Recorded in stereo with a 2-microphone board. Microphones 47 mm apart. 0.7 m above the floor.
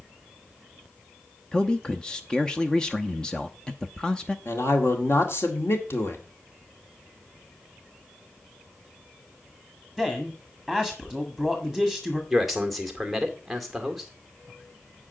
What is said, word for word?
Toby could scarcely restrain himself at the prospect. And I will not submit to it. Then Ashburnel brought the dish to her. Your Excellencies permit it? asked the host.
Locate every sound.
1.5 s a man speaking: 20° left (ahead or behind), 0.7 m
4.5 s a man speaking: 65° left (ahead or behind), 2 m
10.0 s a man speaking: 10° left (ahead or behind), 1.7 m
12.3 s a man speaking: centre (ahead or behind), 2 m